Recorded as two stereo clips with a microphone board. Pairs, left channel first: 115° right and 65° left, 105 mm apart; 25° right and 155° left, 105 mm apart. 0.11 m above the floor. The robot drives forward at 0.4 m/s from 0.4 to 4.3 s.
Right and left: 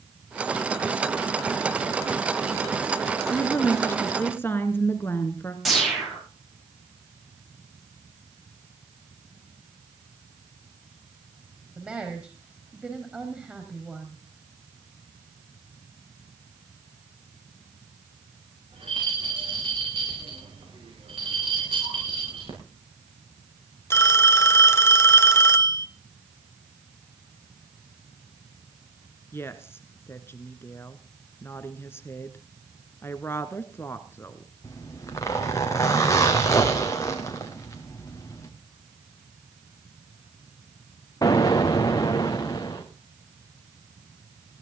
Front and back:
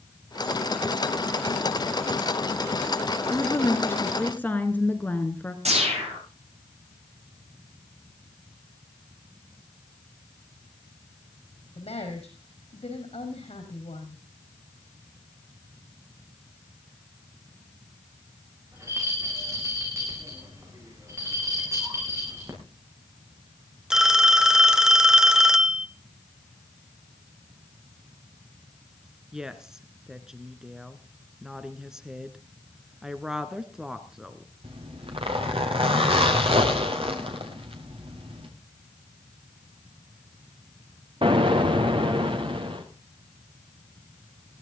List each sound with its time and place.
3.3 s a woman speaking: 55° right, 1.9 m; by 5.5 s 75° right, 1.8 m
5.7 s a whoosh: 155° left, 9.5 m
11.8 s a woman speaking: 10° right, 4.5 m
18.7 s a rattle: 95° left, 7.5 m
23.9 s a phone ringing: 125° right, 1.0 m
29.3 s a woman speaking: 125° right, 1.2 m
34.6 s a zipper: 175° right, 3 m
41.2 s an explosion: 165° right, 2 m